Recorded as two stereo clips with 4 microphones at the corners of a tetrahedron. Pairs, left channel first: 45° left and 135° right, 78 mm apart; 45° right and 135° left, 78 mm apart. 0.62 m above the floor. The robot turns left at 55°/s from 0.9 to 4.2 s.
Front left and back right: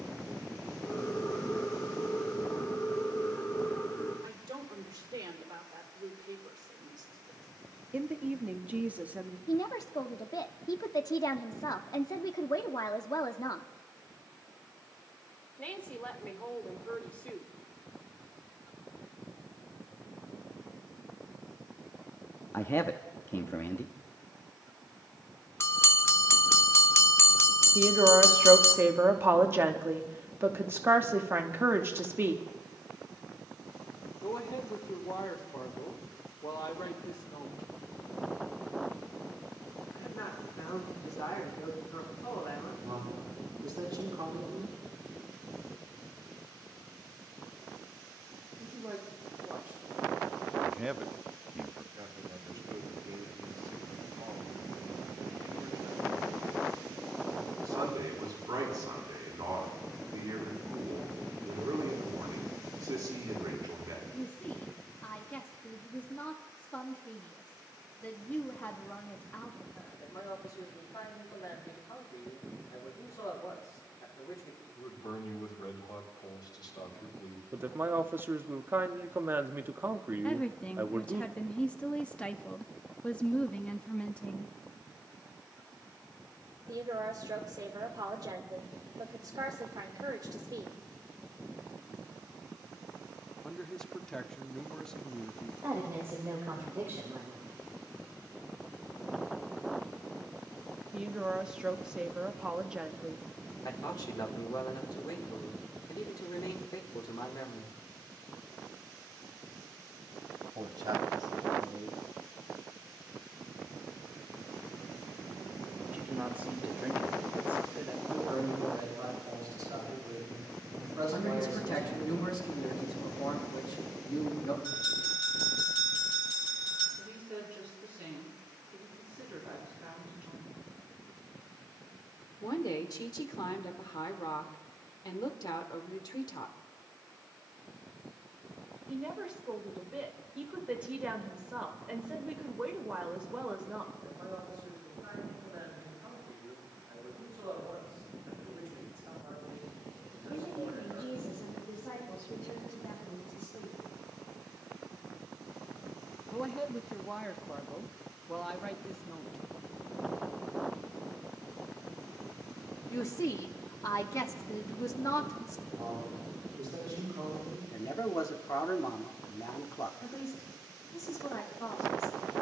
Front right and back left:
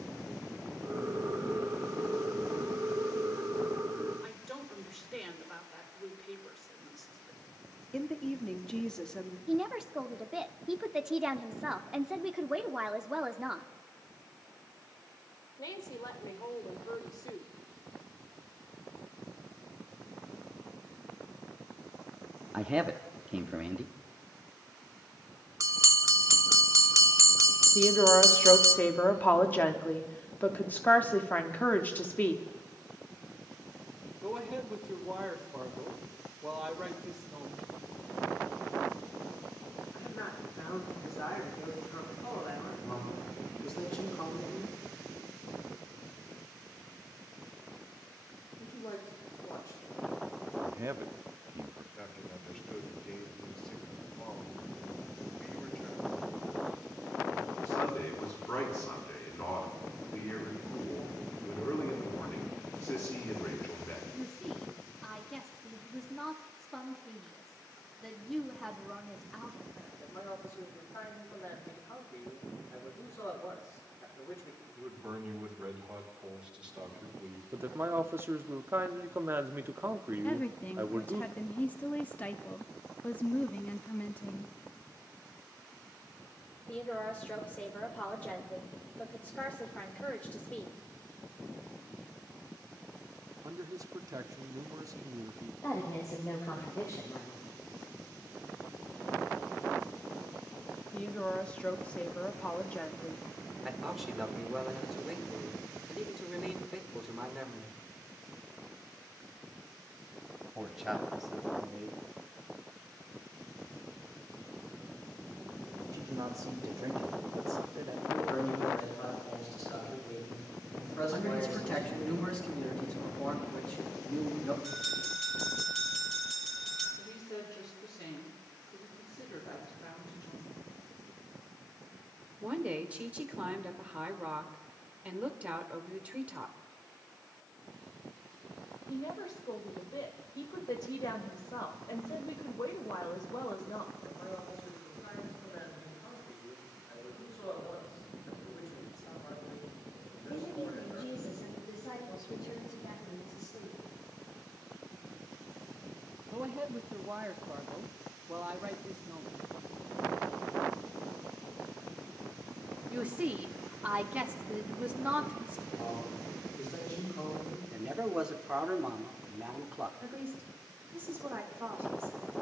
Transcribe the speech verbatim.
I don't understand about that blue paper, said Missus Big. In the evening, Jesus and... He never scolded a bit. He put the tea down himself and said we could wait a while as well as not. Nancy let me hold and hurry soup. I have it, came from Andy. Theodora stroked Saber apologetically, but could scarcely find courage to speak. Go ahead with your wires, Fargo, while I write this note. I have not found a desire to go to Tropical Island. Mom, is that you calling me? Would you like to watch something? I have it. Captain understood that David being sick from the fall he returned. Sunday was bright Sunday in autumn. The air was cool, when early in the morning, Sissy and Rachel met. You see, I guessed that it was not spontaneous, that you had run it out of her. If my officers would kindly command me to copy, I would do so at once, after which we would burn you with red-hot coals to stop your bleeding. But if my officers will kindly command me to conquer you, everything I would which do... had been hastily stifled was moving and fermenting. Theodora stroked Saber apologetically, but could scarcely find courage to speak. Under his protection, numerous communities... That admits of no contradiction, my lord. Theodora stroked Saber apologetically. I thought she loved me well enough to wait for you, and even to remain faithful to my memory. Poor chap, said my maid. She did not seem to drink it, but sucked it and would burn you with red hot coals to stop your bleeding. Under his protection, numerous communities were formed which you know. But he said just the same that he considered I was bound to join him. One day, Chi-Chi climbed up a high rock and looked out over the treetop. He never scolded a bit. He put the tea down himself and said we could wait a while as well as not. If my officers would kindly command me to conquer you, I would do so at once, after which we could stop our bleeding. In the evening, Jesus and the disciples returned to Bethany to sleep. Go ahead with your wires, Fargo, while I write this note. You see, I guessed that it was not... Mom, is that you calling me? There never was a prouder mama than Madame Cluck. At least, this is what I thought he said.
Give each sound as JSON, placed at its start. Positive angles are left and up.
{"t": 4.2, "sound": "a woman speaking", "azimuth_deg": -135, "distance_m": 2.0}
{"t": 7.9, "sound": "a woman speaking", "azimuth_deg": -110, "distance_m": 0.8}
{"t": 9.5, "sound": "a woman speaking", "azimuth_deg": 55, "distance_m": 0.8}
{"t": 15.6, "sound": "a woman speaking", "azimuth_deg": -25, "distance_m": 1.5}
{"t": 22.5, "sound": "a man speaking", "azimuth_deg": 70, "distance_m": 0.7}
{"t": 25.6, "sound": "a bell", "azimuth_deg": 95, "distance_m": 0.5}
{"t": 27.8, "sound": "a woman speaking", "azimuth_deg": -95, "distance_m": 1.0}
{"t": 34.2, "sound": "a man speaking", "azimuth_deg": 50, "distance_m": 2.0}
{"t": 39.9, "sound": "a woman speaking", "azimuth_deg": 0, "distance_m": 5.5}
{"t": 42.8, "sound": "a man speaking", "azimuth_deg": -100, "distance_m": 4.5}
{"t": 48.6, "sound": "a man speaking", "azimuth_deg": -70, "distance_m": 2.0}
{"t": 50.6, "sound": "a man speaking", "azimuth_deg": 150, "distance_m": 0.6}
{"t": 51.9, "sound": "a man speaking", "azimuth_deg": -120, "distance_m": 2.5}
{"t": 57.6, "sound": "a man speaking", "azimuth_deg": -95, "distance_m": 5.5}
{"t": 64.1, "sound": "a woman speaking", "azimuth_deg": 35, "distance_m": 1.0}
{"t": 69.9, "sound": "a man speaking", "azimuth_deg": 5, "distance_m": 5.0}
{"t": 74.8, "sound": "a man speaking", "azimuth_deg": 60, "distance_m": 4.0}
{"t": 77.5, "sound": "a man speaking", "azimuth_deg": 175, "distance_m": 0.7}
{"t": 80.2, "sound": "a woman speaking", "azimuth_deg": -10, "distance_m": 0.6}
{"t": 86.7, "sound": "a woman speaking", "azimuth_deg": -110, "distance_m": 2.5}
{"t": 93.4, "sound": "a man speaking", "azimuth_deg": 125, "distance_m": 0.8}
{"t": 95.6, "sound": "a woman speaking", "azimuth_deg": -80, "distance_m": 3.0}
{"t": 100.9, "sound": "a woman speaking", "azimuth_deg": -75, "distance_m": 0.7}
{"t": 103.7, "sound": "a man speaking", "azimuth_deg": 50, "distance_m": 2.0}
{"t": 110.5, "sound": "a man speaking", "azimuth_deg": -135, "distance_m": 2.5}
{"t": 115.9, "sound": "a man speaking", "azimuth_deg": 155, "distance_m": 1.8}
{"t": 118.0, "sound": "a man speaking", "azimuth_deg": -85, "distance_m": 7.5}
{"t": 121.1, "sound": "a man speaking", "azimuth_deg": 25, "distance_m": 7.5}
{"t": 124.6, "sound": "a bell", "azimuth_deg": 40, "distance_m": 5.5}
{"t": 127.0, "sound": "a woman speaking", "azimuth_deg": -70, "distance_m": 6.5}
{"t": 132.4, "sound": "a woman speaking", "azimuth_deg": 65, "distance_m": 1.7}
{"t": 138.9, "sound": "a woman speaking", "azimuth_deg": -60, "distance_m": 2.5}
{"t": 143.9, "sound": "a man speaking", "azimuth_deg": -80, "distance_m": 8.5}
{"t": 150.3, "sound": "a woman speaking", "azimuth_deg": -20, "distance_m": 7.0}
{"t": 156.3, "sound": "a man speaking", "azimuth_deg": 120, "distance_m": 0.8}
{"t": 162.9, "sound": "a woman speaking", "azimuth_deg": 70, "distance_m": 1.2}
{"t": 165.7, "sound": "a man speaking", "azimuth_deg": -90, "distance_m": 9.0}
{"t": 167.7, "sound": "a man speaking", "azimuth_deg": 60, "distance_m": 1.7}
{"t": 170.0, "sound": "a woman speaking", "azimuth_deg": 80, "distance_m": 1.8}